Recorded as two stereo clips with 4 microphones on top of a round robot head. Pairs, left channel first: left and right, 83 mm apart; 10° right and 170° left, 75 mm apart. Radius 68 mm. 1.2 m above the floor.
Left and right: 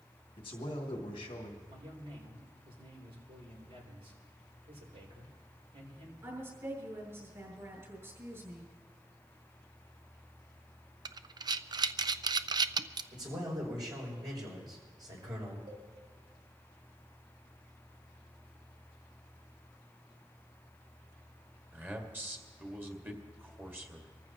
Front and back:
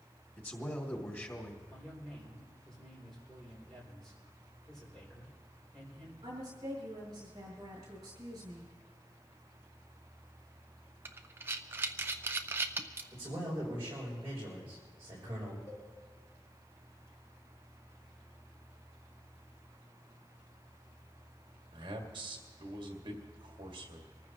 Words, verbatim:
It's well that we're showing. A young man, his name is William Evans, is a baker, and him... I must beg you and Missus Van Brandt to excuse me. It's well that we're showing vigilance, said Colonel. Perhaps it was a bit coarser.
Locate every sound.
0.4 s a man speaking: 55° left, 2.5 m
1.7 s a man speaking: 95° right, 3.5 m
6.2 s a woman speaking: 145° right, 7 m
11.1 s breathing: 125° right, 0.5 m
13.1 s a man speaking: 125° right, 6.5 m
15.7 s a cowbell: 65° right, 4.5 m
21.7 s a man speaking: 155° right, 2 m